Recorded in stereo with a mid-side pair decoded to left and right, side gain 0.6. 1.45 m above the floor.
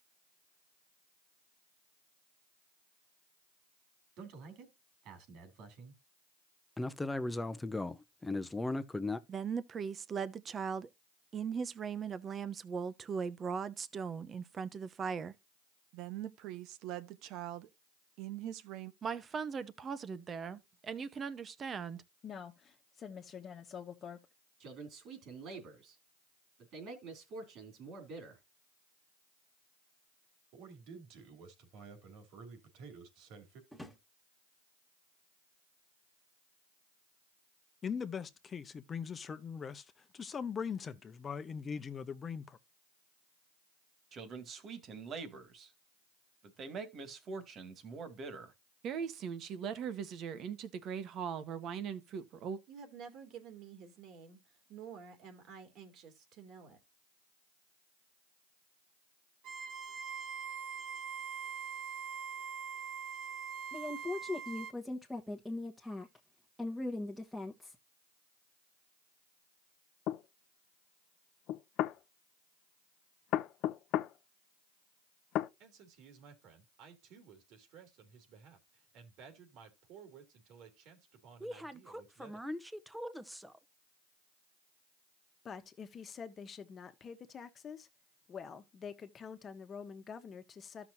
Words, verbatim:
Don't you like it? Asked Ned, flushing. Enough that I resolved to go, and as Lorna could not... Then the priest led the child in his raiment of lamb's wool to a broad stone in front of the fire. Then the priest led the child in his raiment... My funds are deposited there, and you can understand. No, said Mister Dennis Oglethorpe. Children sweeten labors, but they make misfortunes more bitter. But what he did do was to buy up enough early potatoes to send fifty... In the best case, it brings a certain rest to some brain centers by engaging other brain parts. Children sweeten labors, but they make misfortunes more bitter. Very soon she led her visitor into the great hall where wine and fruit were open. You have never given me his name, nor am I anxious to know it. The unfortunate youth was intrepid in the attack and rude in the defense. And since he is my friend, I too was distressed on his behalf, and badgered my poor wits until I chanced upon We had cooked from her, and she told us so. But if he said they should not pay the taxes, well, they could count on the Roman governor to set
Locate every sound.
4.2 s a man speaking: 65° right, 3.5 m
6.8 s a man speaking: 10° left, 0.8 m
9.3 s a woman speaking: 35° right, 0.8 m
15.9 s a woman speaking: 70° right, 1.1 m
19.0 s a woman speaking: 35° right, 1.1 m
22.2 s a woman speaking: 45° left, 1.2 m
24.6 s a man speaking: 60° right, 3 m
30.5 s a man speaking: 70° right, 3.5 m
33.7 s a drawer: straight ahead, 1.8 m
37.8 s a man speaking: 35° left, 0.9 m
44.1 s a man speaking: 45° right, 2.5 m
48.8 s a woman speaking: 60° right, 1.4 m
52.7 s a woman speaking: 60° right, 2.5 m
59.4 s a violin: 65° right, 2.5 m
63.7 s a woman speaking: 5° left, 1.3 m
70.1 s knocking: 60° left, 0.6 m
75.6 s a man speaking: 70° right, 3 m
81.4 s a woman speaking: 5° right, 1.1 m
85.5 s a woman speaking: 35° left, 1.3 m